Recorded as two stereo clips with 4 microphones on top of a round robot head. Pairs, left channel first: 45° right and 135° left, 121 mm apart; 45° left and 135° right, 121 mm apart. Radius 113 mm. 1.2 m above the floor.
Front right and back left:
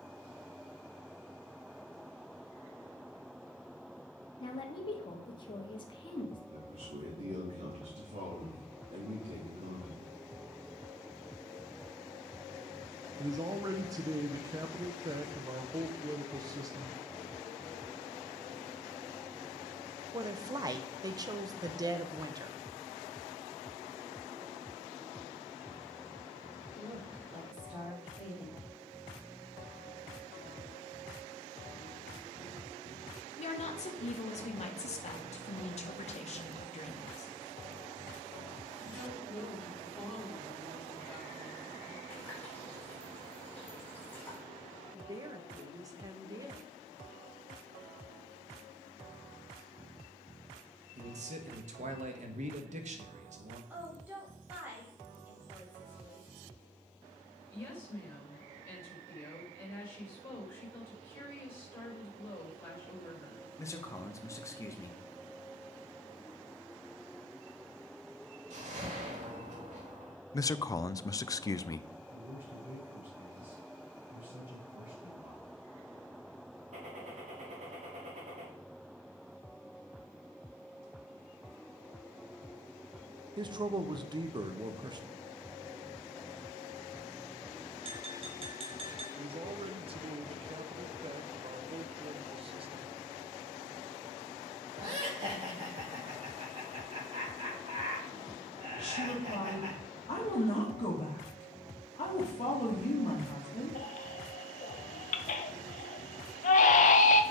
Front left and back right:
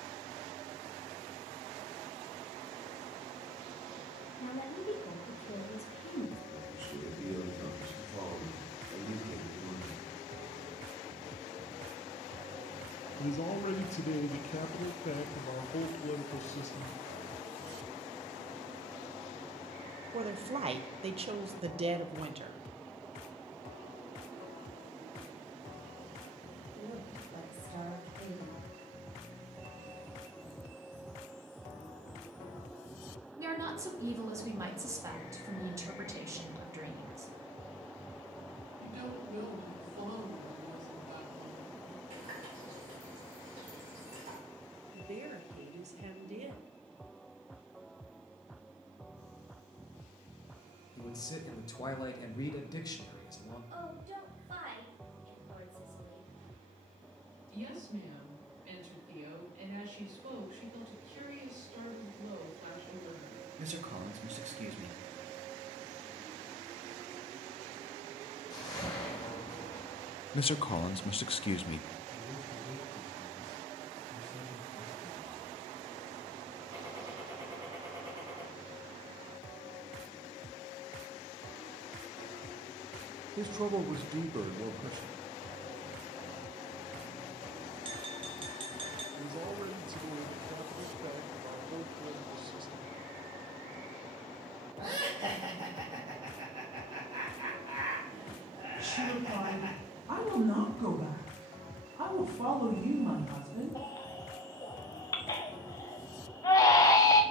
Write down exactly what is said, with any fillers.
Now let me behold the curious payment. She appealed to Mister Fowler, and you came to money. It is already today the capital fact of our whole political system. For their flight, they chose the dead of winter. Look, that star fading. We are not so evil as we might suspect from the interpretation of dreams. There are things and did. He would sit in the twilight and read a dictionary as long. Oh, don't fight, implored Cicely. Yes, ma'am, answered Theo, and as she spoke, she felt a curious, startled glow flash over her. Mister Collins must excuse me. Mister Collins must excuse me. His trouble was deeper and more personal. It is already today the capital fact of our whole political system. She replied, I will not go back. I will follow you, my husband.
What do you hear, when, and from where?
4.4 s a woman speaking: 5° left, 1.6 m
6.5 s a man speaking: 175° left, 3 m
13.2 s a man speaking: 75° left, 0.7 m
20.1 s a woman speaking: 170° right, 0.9 m
26.7 s a woman speaking: 145° right, 5.5 m
33.4 s a woman speaking: 70° right, 1.7 m
38.8 s a woman speaking: 130° right, 4 m
42.1 s a running tap: 120° right, 4.5 m
44.9 s a woman speaking: 165° right, 1.3 m
51.0 s a man speaking: 105° left, 1.4 m
53.7 s a woman speaking: 150° right, 4 m
57.5 s a woman speaking: 115° right, 5.5 m
63.6 s a man speaking: 110° right, 1.4 m
68.5 s a whoosh: 105° left, 1.7 m
70.3 s a man speaking: 15° left, 0.5 m
72.1 s a man speaking: 150° right, 6 m
76.7 s a gunshot: 165° left, 3 m
83.4 s a man speaking: straight behind, 0.9 m
87.8 s tapping: straight behind, 1.8 m
89.2 s a man speaking: 175° left, 0.8 m
94.8 s laughter: 175° right, 3.5 m
98.7 s a woman speaking: 90° right, 2.5 m
103.8 s a baby crying: 20° right, 0.5 m